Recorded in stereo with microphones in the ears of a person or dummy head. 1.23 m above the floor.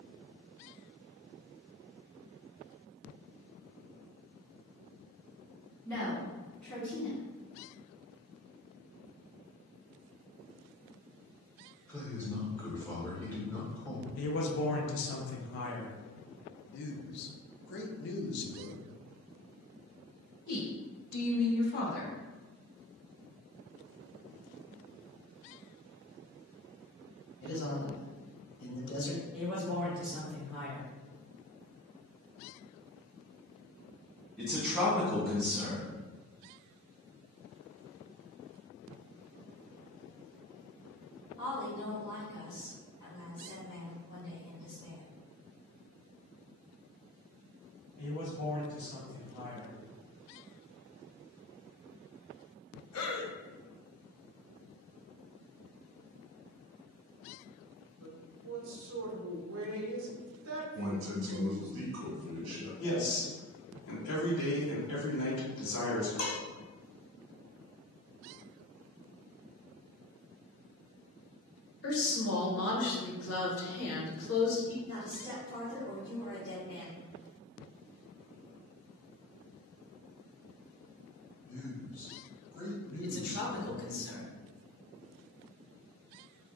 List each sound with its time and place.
5.8 s a woman speaking: 5° left (ahead or behind), 1.9 m
11.9 s a man speaking: 10° left (ahead or behind), 1.3 m
14.2 s a man speaking: 70° left (ahead or behind), 0.6 m
16.7 s a man speaking: 60° left (ahead or behind), 0.7 m
20.5 s a woman speaking: 55° left (ahead or behind), 1.1 m
27.4 s a man speaking: 70° left (ahead or behind), 1.7 m
29.3 s a man speaking: centre (ahead or behind), 0.6 m
34.4 s a man speaking: centre (ahead or behind), 1.5 m
41.4 s a woman speaking: 55° left (ahead or behind), 1.8 m
48.0 s a man speaking: 50° left (ahead or behind), 1.3 m
52.9 s a man speaking: 80° left, 0.8 m
58.0 s a woman speaking: 80° right, 0.9 m
60.8 s a man speaking: 75° right (ahead or behind), 1.1 m
62.8 s a man speaking: 70° left (ahead or behind), 1.1 m
66.2 s dishes clattering: 55° left (ahead or behind), 1.6 m
71.8 s a woman speaking: 70° left (ahead or behind), 1.2 m
74.8 s a woman speaking: 40° left (ahead or behind), 1.9 m
81.5 s a man speaking: 70° left (ahead or behind), 1.6 m
83.0 s a man speaking: 55° left (ahead or behind), 0.9 m